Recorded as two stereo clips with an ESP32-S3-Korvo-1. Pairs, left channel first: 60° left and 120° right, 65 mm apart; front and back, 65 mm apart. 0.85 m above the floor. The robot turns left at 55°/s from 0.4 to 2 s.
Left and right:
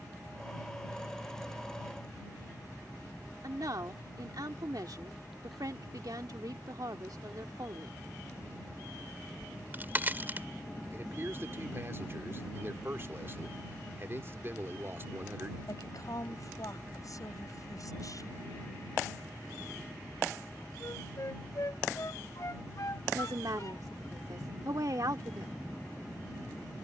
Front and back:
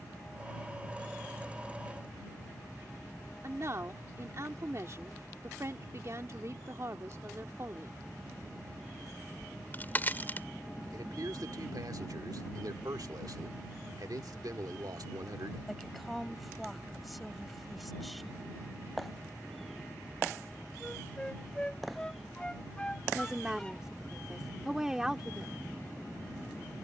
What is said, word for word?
And now, in ample measure, the French began to reap the harvest of their folly. It appears the two passengers, in their first lesson, had incidentally lost one hundred... Like a calm flock of silver-faced sheep. Doesn't matter, said the princess. Away, out with it.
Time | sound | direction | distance
3.4 | a woman speaking | 140° right | ?
9.4 | a crack | 60° right | ?
10.9 | a man speaking | 170° right | ?
15.7 | a woman speaking | 90° left | ?
20.8 | a flute | 75° left | ?
23.1 | a woman speaking | 100° right | ?